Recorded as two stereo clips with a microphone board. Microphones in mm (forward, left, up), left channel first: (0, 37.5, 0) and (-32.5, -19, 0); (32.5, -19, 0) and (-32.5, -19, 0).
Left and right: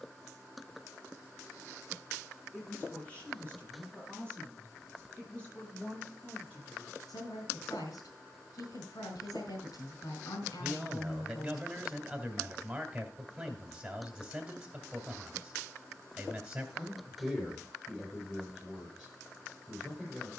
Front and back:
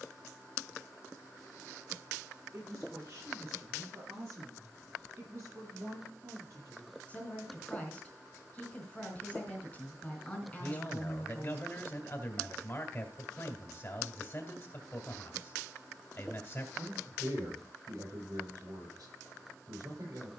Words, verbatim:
It was what she was doing for Osmond. It was what one had to do. Similar to Christ, he confirmed his identity by unasked. We all know that governors and other men of mark have proclaimed themselves descendants of Pocahontas. They've met several. There, the other words. There's nothing else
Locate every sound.
2.5 s a woman speaking: 135° left, 8 m
7.1 s a woman speaking: 65° left, 4 m
10.6 s a man speaking: 45° right, 2.5 m
16.8 s a man speaking: 145° left, 9 m